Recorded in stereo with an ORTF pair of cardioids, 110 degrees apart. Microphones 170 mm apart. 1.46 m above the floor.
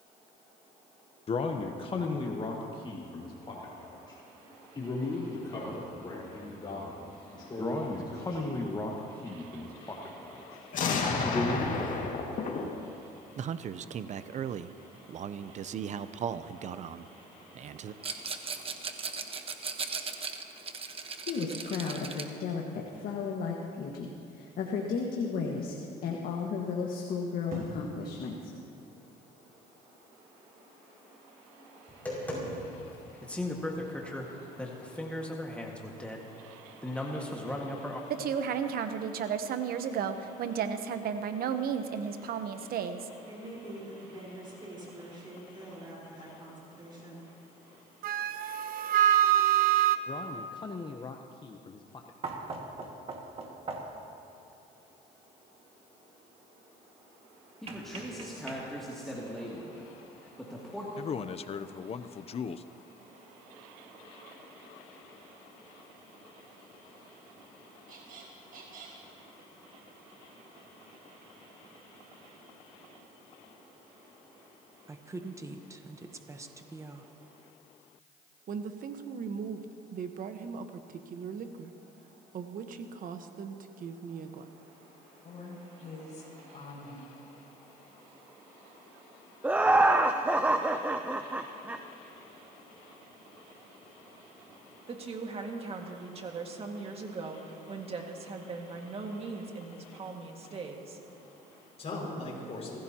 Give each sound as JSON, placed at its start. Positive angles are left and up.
{"t": 1.3, "sound": "a man speaking", "azimuth_deg": 35, "distance_m": 0.9}
{"t": 7.6, "sound": "a man speaking", "azimuth_deg": 20, "distance_m": 1.7}
{"t": 10.7, "sound": "an explosion", "azimuth_deg": 50, "distance_m": 2.0}
{"t": 13.4, "sound": "a man speaking", "azimuth_deg": -45, "distance_m": 0.6}
{"t": 18.0, "sound": "a rattle", "azimuth_deg": -35, "distance_m": 1.1}
{"t": 21.3, "sound": "a woman speaking", "azimuth_deg": 65, "distance_m": 1.7}
{"t": 27.5, "sound": "an explosion", "azimuth_deg": -65, "distance_m": 3.5}
{"t": 31.9, "sound": "tapping", "azimuth_deg": 10, "distance_m": 6.0}
{"t": 33.2, "sound": "a man speaking", "azimuth_deg": 5, "distance_m": 1.8}
{"t": 38.1, "sound": "a woman speaking", "azimuth_deg": -65, "distance_m": 1.0}
{"t": 43.3, "sound": "a woman speaking", "azimuth_deg": -25, "distance_m": 4.5}
{"t": 48.0, "sound": "a flute", "azimuth_deg": -60, "distance_m": 0.7}
{"t": 50.1, "sound": "a man speaking", "azimuth_deg": 30, "distance_m": 0.9}
{"t": 52.2, "sound": "knocking", "azimuth_deg": -35, "distance_m": 1.9}
{"t": 57.6, "sound": "a man speaking", "azimuth_deg": 0, "distance_m": 2.5}
{"t": 61.0, "sound": "a man speaking", "azimuth_deg": 35, "distance_m": 0.6}
{"t": 67.9, "sound": "a squeak", "azimuth_deg": -60, "distance_m": 3.5}
{"t": 74.9, "sound": "a woman speaking", "azimuth_deg": -15, "distance_m": 1.1}
{"t": 78.5, "sound": "a woman speaking", "azimuth_deg": -55, "distance_m": 1.2}
{"t": 85.2, "sound": "a woman speaking", "azimuth_deg": 45, "distance_m": 6.0}
{"t": 89.4, "sound": "laughter", "azimuth_deg": -10, "distance_m": 0.6}
{"t": 94.9, "sound": "a woman speaking", "azimuth_deg": -35, "distance_m": 2.0}
{"t": 101.8, "sound": "a man speaking", "azimuth_deg": 40, "distance_m": 5.5}